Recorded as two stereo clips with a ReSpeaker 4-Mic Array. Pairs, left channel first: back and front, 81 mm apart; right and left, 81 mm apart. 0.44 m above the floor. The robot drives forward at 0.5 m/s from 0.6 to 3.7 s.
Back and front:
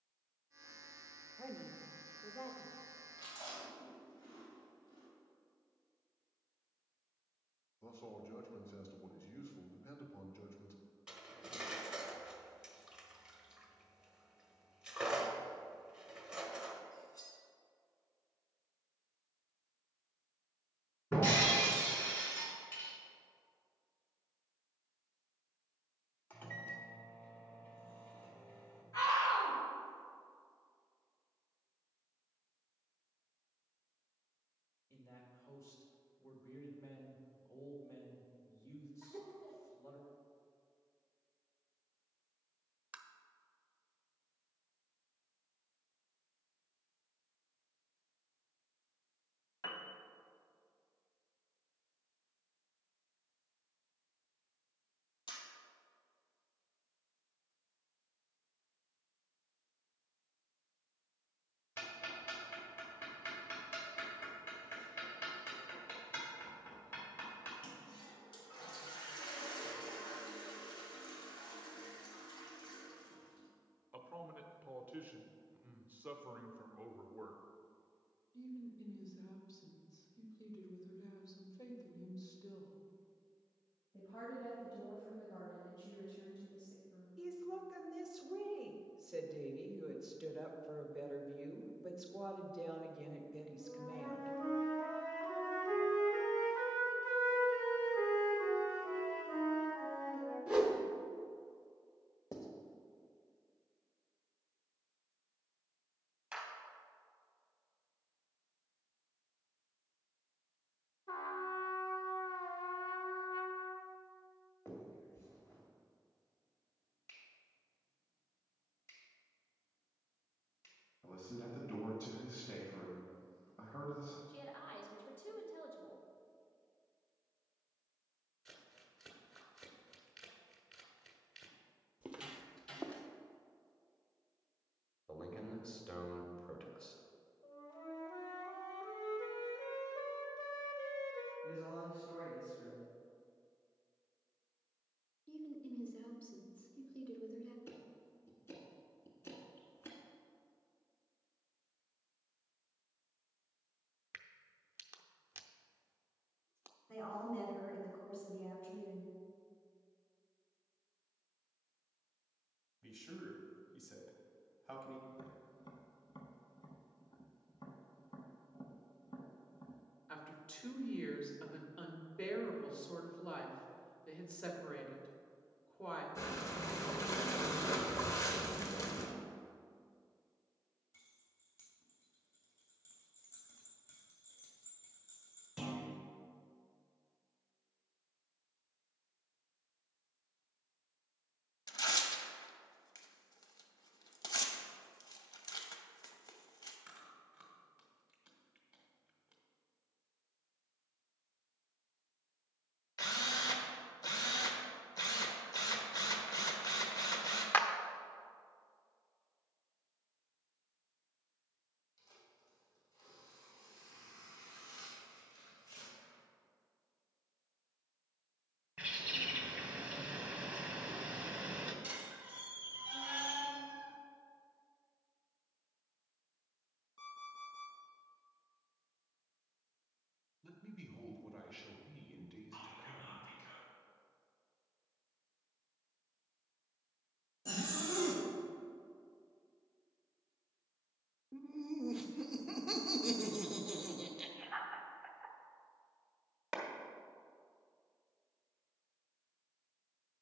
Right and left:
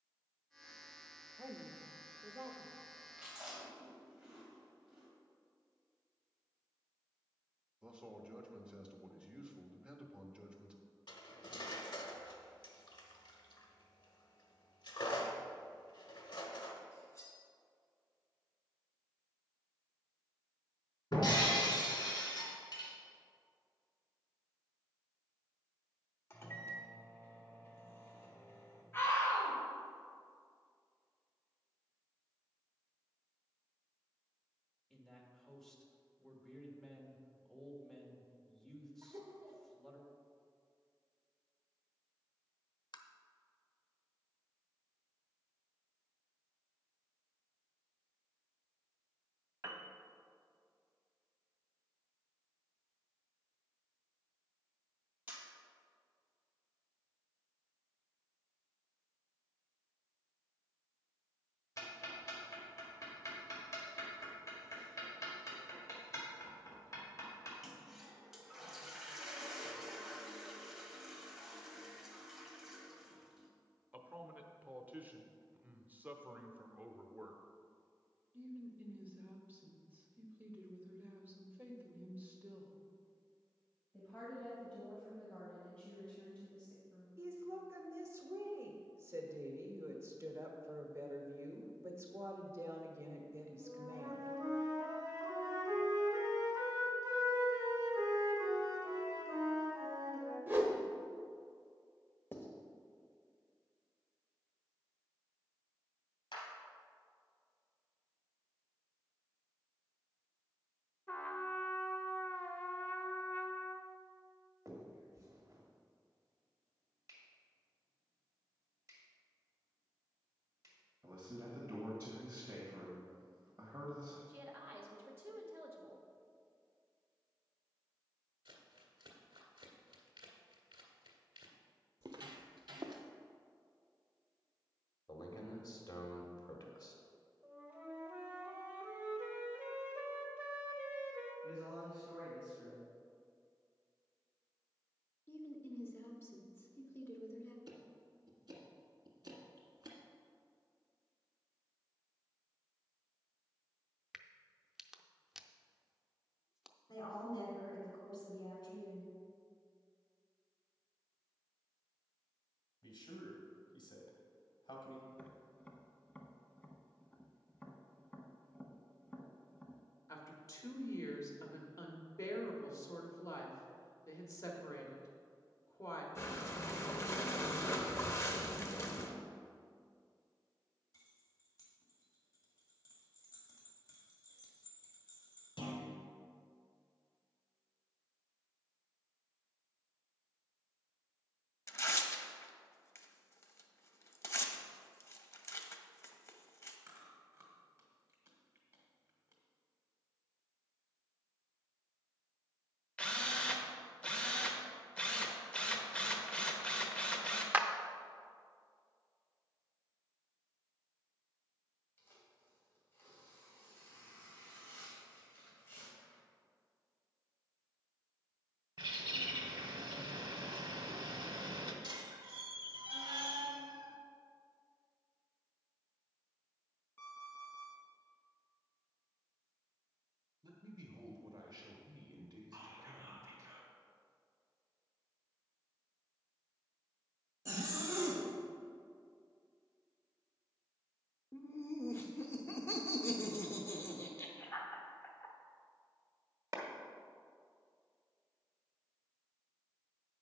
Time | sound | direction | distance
1.4 | a woman speaking | 85° left | 0.8 m
3.2 | chewing | 165° left | 3 m
7.8 | a man speaking | 155° left | 1.1 m
11.1 | cutlery clinking | 80° right | 0.9 m
16.9 | cutlery clinking | 140° right | 2 m
21.1 | breaking glass | 120° right | 3.5 m
26.3 | a microwave | 130° right | 1.3 m
28.9 | a scream | 145° right | 3 m
34.9 | a man speaking | 170° right | 1.6 m
39.0 | laughter | 105° left | 1.0 m
42.9 | tapping | 70° right | 0.6 m
49.6 | a piano | 140° left | 1.1 m
55.3 | a camera shutter | 155° left | 1.8 m
61.8 | ticking | 125° right | 1.9 m
67.6 | a toilet flushing | 175° left | 1.6 m
73.9 | a man speaking | 45° left | 0.8 m
78.3 | a woman speaking | 150° left | 1.5 m
83.9 | a woman speaking | 165° right | 2 m
87.2 | a woman speaking | 80° left | 1.2 m
93.6 | a flute | 115° left | 2.5 m
100.5 | a whoosh | 65° left | 1.2 m
102.3 | writing | 145° right | 1.2 m
106.3 | a clap | 80° right | 3 m
111.1 | a trumpet | 155° right | 0.5 m
114.7 | a finger snap | 130° left | 2 m
121.0 | a man speaking | 145° left | 1.9 m
124.3 | a woman speaking | 130° left | 1.2 m
128.4 | crumpling | 95° left | 1.7 m
132.0 | footsteps | 65° left | 0.8 m
135.1 | a man speaking | 100° right | 1.6 m
137.4 | a flute | 155° left | 1.2 m
141.4 | a man speaking | 160° left | 2.5 m
145.3 | a woman speaking | 120° right | 1.2 m
147.7 | ticking | 120° left | 1.7 m
154.1 | a crack | 10° left | 0.5 m
156.9 | a woman speaking | 110° right | 3 m
162.8 | a man speaking | 90° right | 2 m
165.1 | tapping | 160° right | 0.9 m
170.1 | a woman speaking | 110° right | 1.3 m
176.2 | breathing | 140° right | 0.9 m
180.9 | keys jangling | 125° right | 2.0 m
185.6 | a clunk | 90° right | 3.5 m
191.7 | tearing paper | 145° right | 0.7 m
196.9 | chewing | 70° left | 1.7 m
203.0 | a drill | 160° right | 1.0 m
207.5 | a clap | 135° left | 0.6 m
212.0 | tearing paper | 145° right | 3 m
218.8 | a bird | 70° left | 1.0 m
221.8 | a squeak | 70° left | 0.9 m
227.0 | an alarm clock | 155° right | 3 m
230.4 | a man speaking | 90° left | 1.3 m
232.5 | whispering | 125° left | 1.8 m
237.4 | a zipper | 140° left | 1.7 m
241.3 | laughter | 80° right | 0.8 m
246.5 | a clap | 75° left | 1.4 m